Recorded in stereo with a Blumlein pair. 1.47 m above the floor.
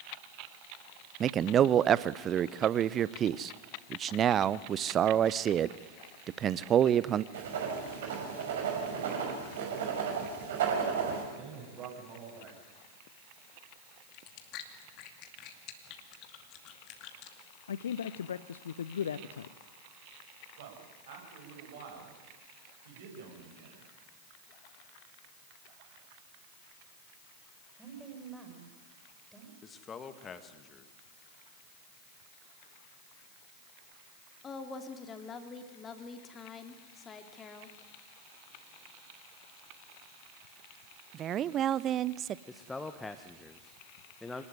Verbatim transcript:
Make a noble effort for the recovery of your peace, which now, with sorrow I see it, depends wholly upon... I came back to breakfast with a good appetite. Well, after a little while, you did go in again. His fellow passenger. Oh, wasn't it a lovely, lovely time? Sighed Carol. Very well then, said his fellow passengers. And I'm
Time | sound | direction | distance
1.2 | a man speaking | 25° right | 0.8 m
7.3 | writing | 55° right | 5.5 m
11.3 | a man speaking | 40° right | 9 m
14.1 | chewing | 40° left | 2.5 m
17.7 | a man speaking | 65° left | 0.7 m
20.6 | a man speaking | 60° right | 9 m
27.8 | a woman speaking | straight ahead | 6.5 m
29.6 | a man speaking | 20° left | 2 m
34.4 | a woman speaking | 20° left | 3 m
41.1 | a woman speaking | 30° right | 0.7 m
42.5 | a man speaking | 10° left | 1.2 m